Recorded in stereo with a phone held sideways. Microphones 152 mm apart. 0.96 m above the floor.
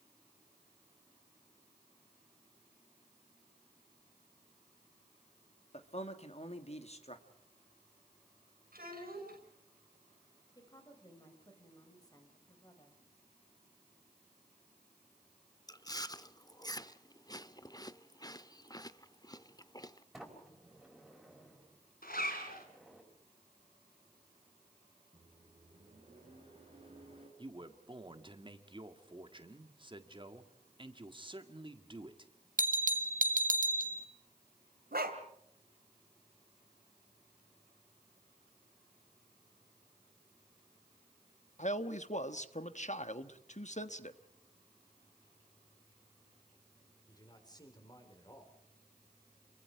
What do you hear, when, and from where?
5.7 s a man speaking: 45° left (ahead or behind), 2 m
8.7 s a child speaking: 70° right (ahead or behind), 6 m
10.6 s a woman speaking: 25° left (ahead or behind), 5 m
15.7 s chewing: 25° left (ahead or behind), 0.7 m
20.1 s a sliding door: centre (ahead or behind), 5 m
22.0 s a zipper: 70° left (ahead or behind), 3 m
25.1 s a microwave: 35° right (ahead or behind), 7.5 m
27.4 s a man speaking: 30° right (ahead or behind), 1.8 m
32.6 s a bell: 60° right (ahead or behind), 1.6 m
34.9 s a dog barking: 80° right, 2.5 m
41.6 s a man speaking: 50° left (ahead or behind), 1.2 m
47.1 s a man speaking: 25° left (ahead or behind), 4 m